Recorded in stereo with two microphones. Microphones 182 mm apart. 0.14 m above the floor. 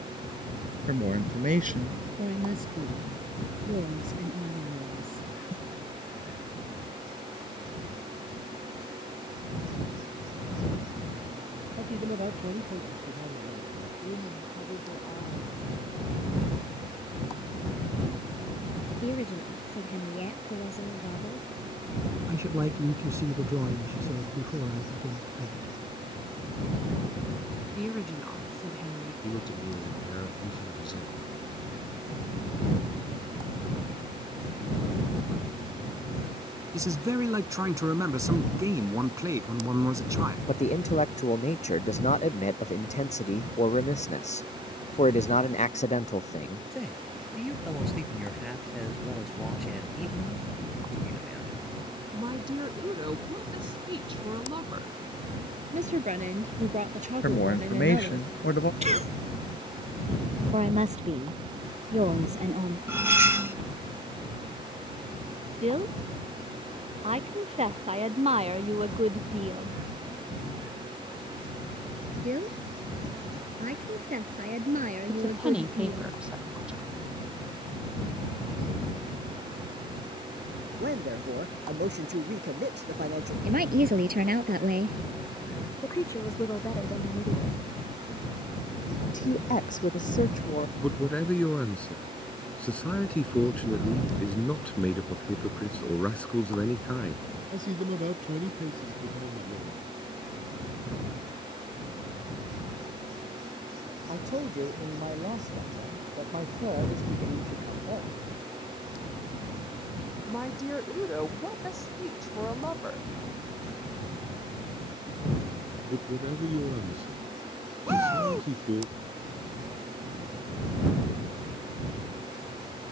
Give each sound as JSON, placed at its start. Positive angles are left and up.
{"t": 0.9, "sound": "a woman speaking", "side_deg": -45}
{"t": 2.2, "sound": "a woman speaking", "side_deg": -50}
{"t": 5.5, "sound": "a snare drum", "side_deg": -10}
{"t": 11.8, "sound": "a man speaking", "side_deg": -45}
{"t": 14.0, "sound": "a woman speaking", "side_deg": 35}
{"t": 19.0, "sound": "a woman speaking", "side_deg": 35}
{"t": 22.3, "sound": "a man speaking", "side_deg": -15}
{"t": 27.8, "sound": "a woman speaking", "side_deg": 0}
{"t": 29.2, "sound": "a man speaking", "side_deg": 25}
{"t": 36.7, "sound": "a man speaking", "side_deg": -20}
{"t": 40.5, "sound": "a man speaking", "side_deg": 40}
{"t": 46.7, "sound": "a man speaking", "side_deg": 0}
{"t": 52.1, "sound": "a woman speaking", "side_deg": -30}
{"t": 55.7, "sound": "a woman speaking", "side_deg": -45}
{"t": 57.2, "sound": "a woman speaking", "side_deg": 80}
{"t": 58.8, "sound": "a cough", "side_deg": -40}
{"t": 60.5, "sound": "a woman speaking", "side_deg": -40}
{"t": 62.9, "sound": "cutlery clinking", "side_deg": -15}
{"t": 65.6, "sound": "a woman speaking", "side_deg": -35}
{"t": 72.2, "sound": "a woman speaking", "side_deg": -50}
{"t": 75.1, "sound": "a woman speaking", "side_deg": -5}
{"t": 80.8, "sound": "a man speaking", "side_deg": -70}
{"t": 83.4, "sound": "a woman speaking", "side_deg": -55}
{"t": 85.8, "sound": "a woman speaking", "side_deg": 20}
{"t": 89.1, "sound": "a woman speaking", "side_deg": 45}
{"t": 90.8, "sound": "a man speaking", "side_deg": 5}
{"t": 97.5, "sound": "a man speaking", "side_deg": -45}
{"t": 104.1, "sound": "a man speaking", "side_deg": -40}
{"t": 110.2, "sound": "a woman speaking", "side_deg": 0}
{"t": 115.8, "sound": "a man speaking", "side_deg": -35}
{"t": 117.9, "sound": "a shout", "side_deg": -15}